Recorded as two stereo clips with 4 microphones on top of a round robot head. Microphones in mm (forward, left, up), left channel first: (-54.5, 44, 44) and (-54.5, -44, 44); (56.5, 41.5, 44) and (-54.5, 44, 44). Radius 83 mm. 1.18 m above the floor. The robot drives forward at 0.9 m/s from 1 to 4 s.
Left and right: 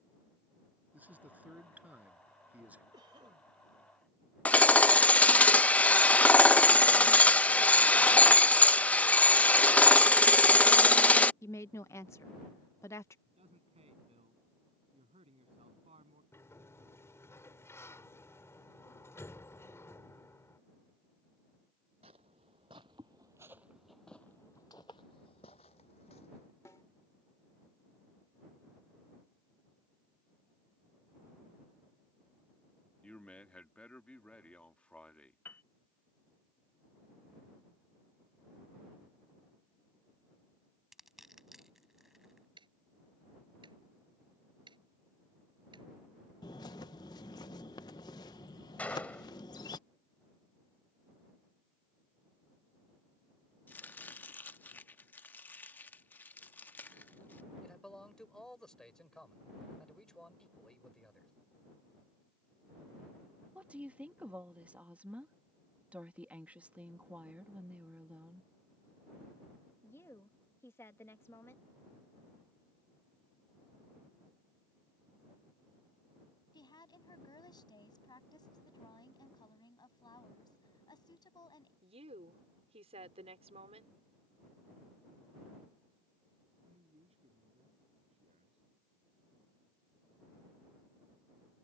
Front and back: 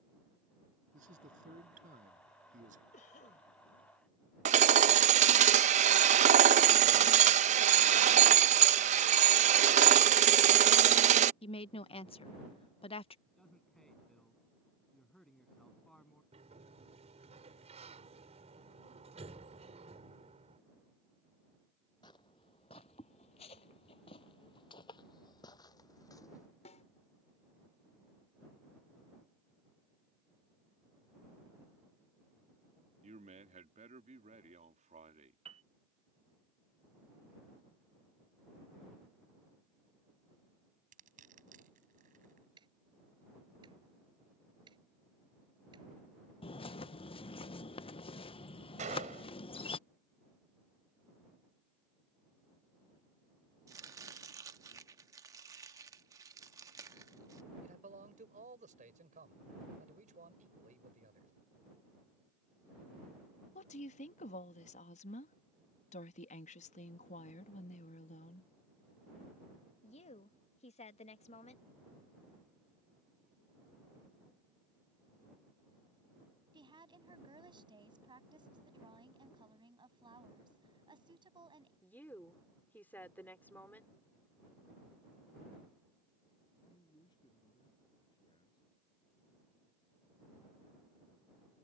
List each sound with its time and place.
0.9 s a man speaking: 160° right; by 2.8 s 165° right
2.9 s a cough: 30° right; by 3.4 s 35° right
4.5 s hammering: 165° left
11.4 s a woman speaking: 30° left
13.3 s a man speaking: 90° right
16.3 s a sliding door: 150° left
22.0 s footsteps: 65° right; by 26.5 s 55° left
26.6 s a snare drum: 20° left
33.0 s a man speaking: 165° left
35.5 s a piano: 155° left
40.9 s crushing: 175° right
42.6 s ticking: 120° right
46.4 s a bird: 40° left
48.8 s a gunshot: 165° left
53.7 s chopping: 145° left
57.6 s a man speaking: 175° left
63.5 s a woman speaking: 10° right
69.8 s a woman speaking: 20° left
76.5 s a woman speaking: 130° left
81.8 s a woman speaking: 80° right
86.6 s a man speaking: 65° right